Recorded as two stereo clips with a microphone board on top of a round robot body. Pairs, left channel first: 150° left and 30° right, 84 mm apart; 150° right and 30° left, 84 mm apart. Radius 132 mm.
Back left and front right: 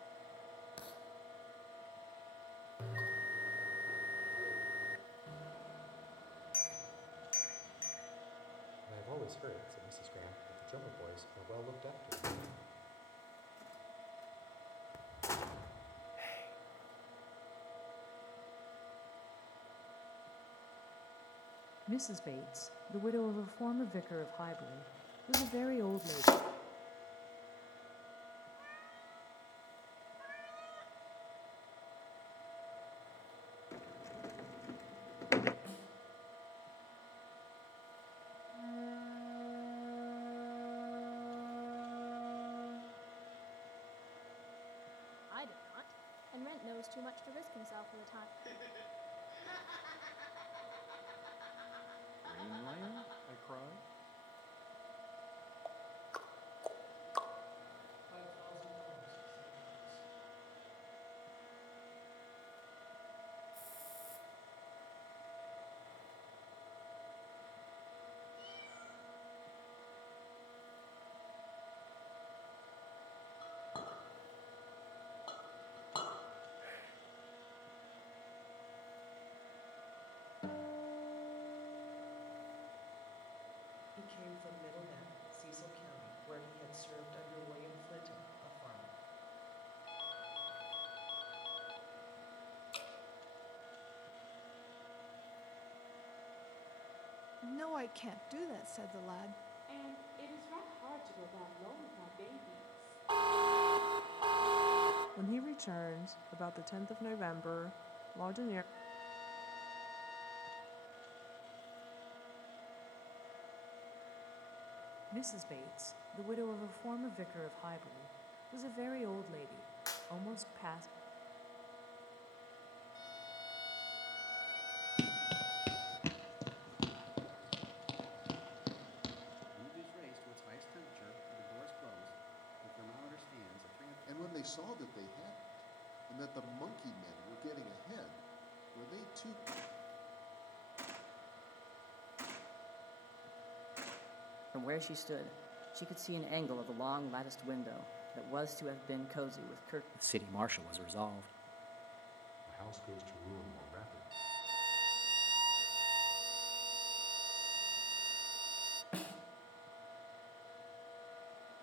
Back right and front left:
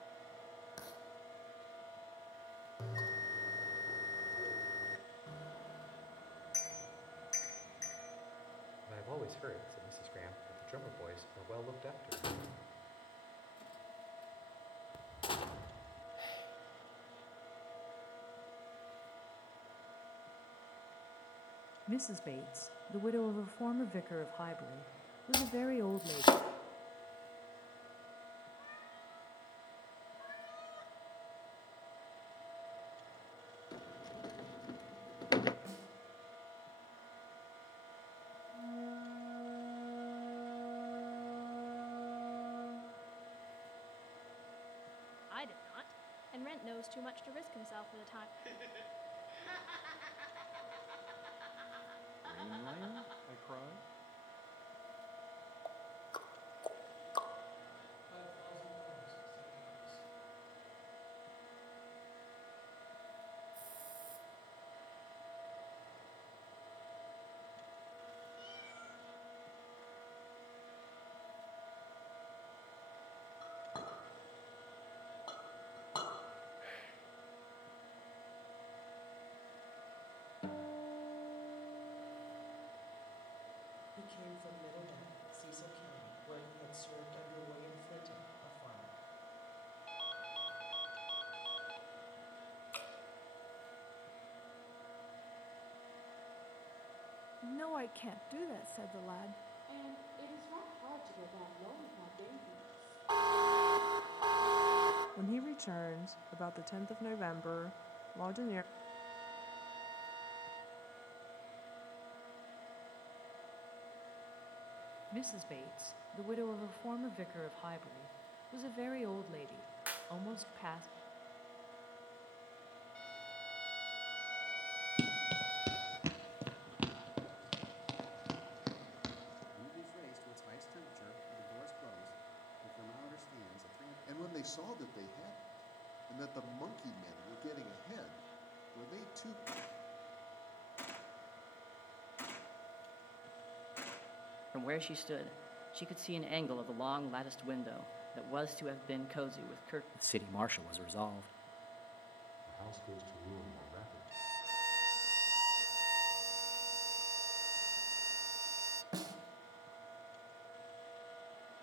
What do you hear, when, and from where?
0.8 s writing: 165° left, 3 m
2.8 s a bell: 105° right, 1.6 m
5.3 s a bicycle bell: 165° left, 6 m
8.9 s a man speaking: 45° right, 2.5 m
12.1 s a door slam: 155° right, 1.7 m
16.1 s whispering: 155° right, 0.9 m
21.9 s a woman speaking: 165° left, 0.8 m
25.3 s chopping: 165° right, 1.6 m
28.6 s a cat meowing: 110° right, 2.0 m
33.7 s a sliding door: 165° right, 0.6 m
35.6 s a snare drum: 85° left, 4.5 m
38.5 s a flute: 40° left, 6 m
45.3 s a woman speaking: 70° right, 0.9 m
48.4 s laughter: 105° left, 3 m
52.2 s a man speaking: 85° left, 1.0 m
55.6 s ticking: 130° right, 1.5 m
58.1 s a man speaking: 140° right, 8 m
63.5 s a hiss: 65° left, 3 m
68.4 s a cat meowing: straight behind, 6.5 m
73.4 s a clink: straight behind, 5 m
76.6 s whispering: 75° right, 0.8 m
80.4 s a guitar: 170° right, 1.9 m
84.0 s a woman speaking: 135° right, 4 m
89.9 s a ringtone: 130° left, 1.6 m
92.7 s dripping: 140° left, 2.5 m
97.4 s a woman speaking: 110° right, 0.6 m
99.7 s a woman speaking: 60° left, 2.5 m
103.1 s a buzzer: 5° right, 1.5 m
105.2 s a woman speaking: straight behind, 0.7 m
108.7 s a trumpet: 65° left, 1.8 m
115.1 s a woman speaking: 30° right, 1.2 m
119.9 s a clap: 105° left, 1.6 m
123.0 s a violin: 135° left, 1.5 m
125.0 s running footsteps: 50° left, 1.0 m; by 129.4 s 130° left, 2.5 m
129.5 s a man speaking: 105° right, 2 m
134.1 s a man speaking: 175° left, 1.6 m
139.5 s a gunshot: 90° right, 1.9 m
144.5 s a man speaking: 40° right, 1.0 m
149.9 s a man speaking: 90° right, 0.7 m
152.5 s a man speaking: 50° left, 2.5 m
154.1 s a violin: 20° right, 0.6 m
158.9 s a snare drum: 75° left, 1.9 m